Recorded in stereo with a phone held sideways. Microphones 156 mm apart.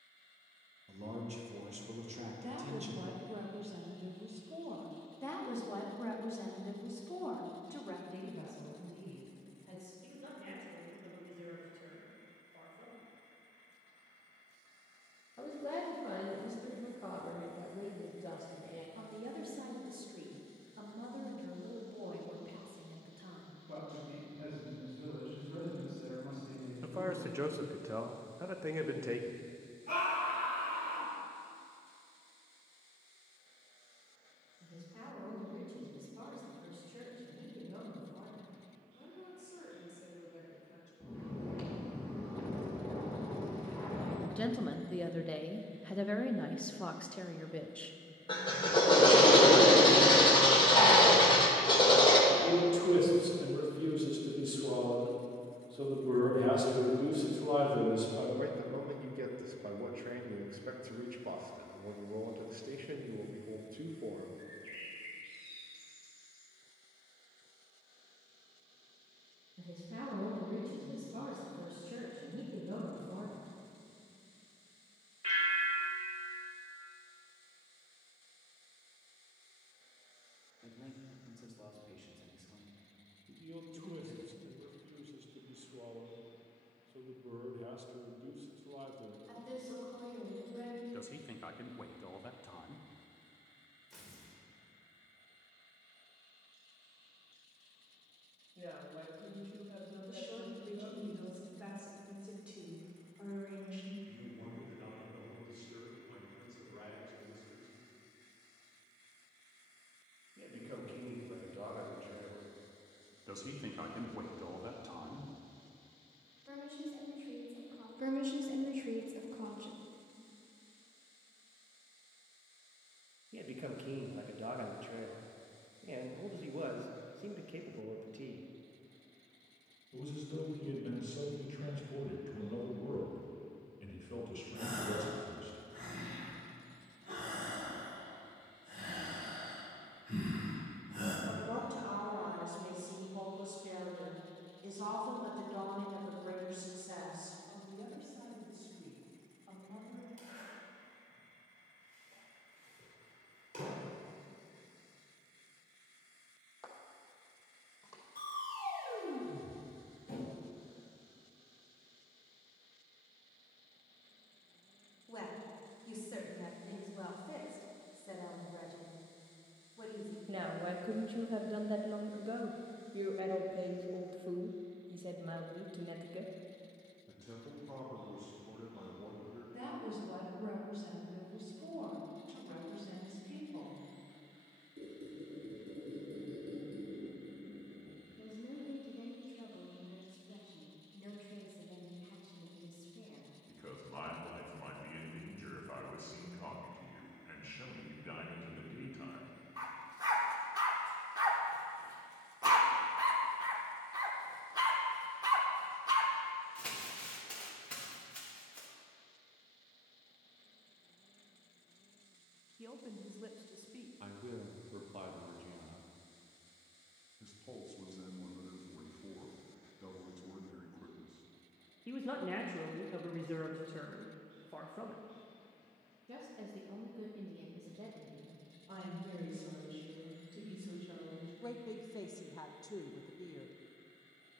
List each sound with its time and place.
0.9 s a man speaking: 45° right (ahead or behind), 1.0 m
2.4 s a woman speaking: 45° right (ahead or behind), 1.0 m
5.2 s a woman speaking: 15° left (ahead or behind), 1.4 m
8.1 s a woman speaking: 45° left (ahead or behind), 2.5 m
10.0 s a man speaking: 65° right (ahead or behind), 3 m
15.4 s a woman speaking: 20° left (ahead or behind), 1.0 m
18.9 s a woman speaking: 70° right (ahead or behind), 1.4 m
23.7 s a man speaking: 65° right (ahead or behind), 2 m
26.8 s a man speaking: 15° right (ahead or behind), 0.5 m
29.9 s a scream: 70° right (ahead or behind), 3 m
34.6 s a woman speaking: 35° right (ahead or behind), 3 m
38.9 s a woman speaking: 50° left (ahead or behind), 3 m
41.0 s snoring: 15° left (ahead or behind), 2 m
44.3 s a woman speaking: 10° left (ahead or behind), 0.5 m
48.3 s a drill: 30° left (ahead or behind), 1.1 m
52.3 s a man speaking: 30° right (ahead or behind), 1.9 m
58.4 s a man speaking: 65° right (ahead or behind), 0.8 m
64.4 s a bird: 30° right (ahead or behind), 2.5 m
69.6 s a woman speaking: 70° right (ahead or behind), 1.2 m
75.2 s a bell: 45° right (ahead or behind), 1.2 m
80.6 s a man speaking: centre (ahead or behind), 2.0 m
83.3 s a man speaking: 40° right (ahead or behind), 0.8 m
89.3 s a woman speaking: centre (ahead or behind), 2.5 m
90.9 s a man speaking: 15° left (ahead or behind), 0.6 m
93.9 s tearing paper: centre (ahead or behind), 1.8 m
98.5 s a woman speaking: 60° right (ahead or behind), 2.5 m
100.1 s a woman speaking: 10° right (ahead or behind), 2.5 m
104.1 s a man speaking: 75° right (ahead or behind), 3 m
110.4 s a man speaking: 45° right (ahead or behind), 1.6 m
113.3 s a man speaking: 25° right (ahead or behind), 1.0 m
116.5 s a woman speaking: 15° right (ahead or behind), 3 m
118.0 s a woman speaking: 60° right (ahead or behind), 1.0 m
123.3 s a man speaking: 55° right (ahead or behind), 0.6 m
129.9 s a man speaking: 50° left (ahead or behind), 1.6 m
134.6 s a gasp: 60° right (ahead or behind), 2 m
141.3 s a woman speaking: 55° right (ahead or behind), 1.9 m
147.5 s a woman speaking: 35° right (ahead or behind), 2.5 m
150.2 s a zipper: 55° right (ahead or behind), 2.5 m
156.6 s footsteps: centre (ahead or behind), 1.7 m; by 158.0 s 20° left (ahead or behind), 2 m
158.2 s crushing: 65° left (ahead or behind), 1.0 m
165.1 s a woman speaking: 25° left (ahead or behind), 1.5 m
170.3 s a woman speaking: 35° right (ahead or behind), 0.9 m
177.1 s a man speaking: 20° right (ahead or behind), 1.1 m
179.5 s a woman speaking: 70° right (ahead or behind), 2.5 m
184.8 s a squeak: 85° right, 1.5 m
188.2 s a woman speaking: 55° left (ahead or behind), 1.4 m
193.5 s a man speaking: 15° left (ahead or behind), 1.4 m
199.6 s a dog barking: 25° right (ahead or behind), 0.9 m
206.6 s crumpling: 10° left (ahead or behind), 1.8 m
212.6 s a woman speaking: 10° right (ahead or behind), 0.7 m
214.0 s a man speaking: 50° right (ahead or behind), 0.6 m
217.2 s a man speaking: 5° right (ahead or behind), 1.2 m
221.9 s a man speaking: 10° left (ahead or behind), 0.6 m
226.1 s a woman speaking: 40° right (ahead or behind), 0.9 m
228.7 s a woman speaking: 35° right (ahead or behind), 3 m
231.4 s a woman speaking: 25° left (ahead or behind), 0.5 m